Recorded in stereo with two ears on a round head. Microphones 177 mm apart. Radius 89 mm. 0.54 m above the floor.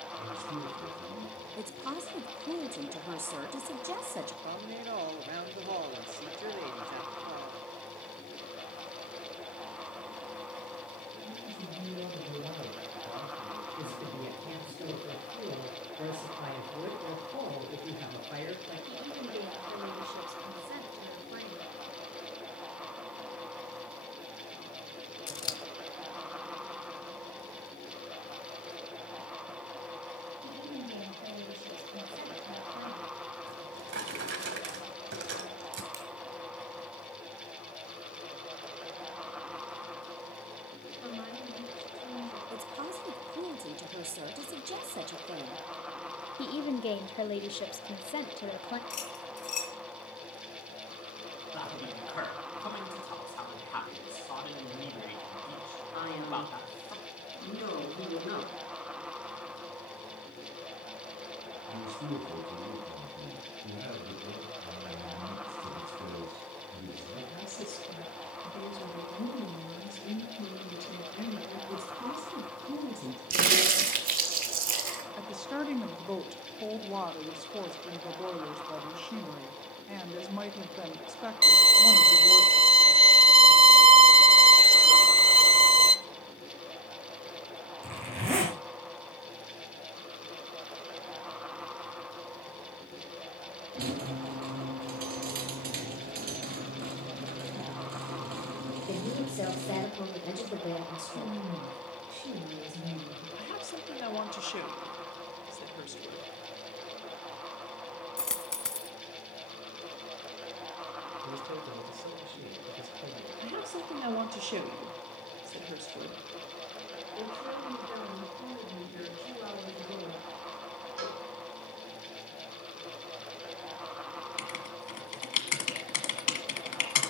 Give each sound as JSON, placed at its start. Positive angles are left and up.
{"t": 0.2, "sound": "a man speaking", "side_deg": -40, "distance_m": 2.5}
{"t": 1.6, "sound": "a woman speaking", "side_deg": -10, "distance_m": 0.9}
{"t": 4.4, "sound": "a woman speaking", "side_deg": -40, "distance_m": 0.9}
{"t": 11.2, "sound": "a man speaking", "side_deg": -15, "distance_m": 3.5}
{"t": 13.8, "sound": "a woman speaking", "side_deg": -10, "distance_m": 8.0}
{"t": 18.9, "sound": "a woman speaking", "side_deg": -55, "distance_m": 1.4}
{"t": 25.3, "sound": "scissors", "side_deg": 20, "distance_m": 1.1}
{"t": 30.4, "sound": "a woman speaking", "side_deg": -45, "distance_m": 3.5}
{"t": 33.5, "sound": "a drawer", "side_deg": -60, "distance_m": 2.0}
{"t": 35.9, "sound": "a finger snap", "side_deg": -15, "distance_m": 3.0}
{"t": 41.0, "sound": "a woman speaking", "side_deg": -5, "distance_m": 3.0}
{"t": 42.5, "sound": "a woman speaking", "side_deg": -30, "distance_m": 0.8}
{"t": 46.4, "sound": "a woman speaking", "side_deg": 25, "distance_m": 0.7}
{"t": 48.9, "sound": "cutlery clinking", "side_deg": 40, "distance_m": 3.0}
{"t": 51.5, "sound": "a man speaking", "side_deg": 20, "distance_m": 4.0}
{"t": 55.9, "sound": "a man speaking", "side_deg": 55, "distance_m": 6.0}
{"t": 61.7, "sound": "a man speaking", "side_deg": -50, "distance_m": 4.5}
{"t": 67.3, "sound": "a woman speaking", "side_deg": 70, "distance_m": 5.0}
{"t": 71.7, "sound": "a woman speaking", "side_deg": -15, "distance_m": 7.5}
{"t": 73.3, "sound": "a crack", "side_deg": -45, "distance_m": 2.0}
{"t": 75.2, "sound": "a woman speaking", "side_deg": -5, "distance_m": 0.9}
{"t": 81.4, "sound": "a violin", "side_deg": -30, "distance_m": 0.7}
{"t": 87.8, "sound": "a zipper", "side_deg": -15, "distance_m": 7.0}
{"t": 93.8, "sound": "a squeak", "side_deg": -50, "distance_m": 1.2}
{"t": 98.9, "sound": "a woman speaking", "side_deg": 25, "distance_m": 2.5}
{"t": 101.1, "sound": "a woman speaking", "side_deg": -40, "distance_m": 5.0}
{"t": 103.4, "sound": "a woman speaking", "side_deg": 35, "distance_m": 1.2}
{"t": 108.2, "sound": "a dropped coin", "side_deg": 5, "distance_m": 1.0}
{"t": 111.2, "sound": "a man speaking", "side_deg": -70, "distance_m": 1.7}
{"t": 113.4, "sound": "a woman speaking", "side_deg": -35, "distance_m": 1.0}
{"t": 117.2, "sound": "a woman speaking", "side_deg": 5, "distance_m": 7.5}
{"t": 121.0, "sound": "a cowbell", "side_deg": -80, "distance_m": 3.0}
{"t": 124.4, "sound": "writing", "side_deg": 45, "distance_m": 1.5}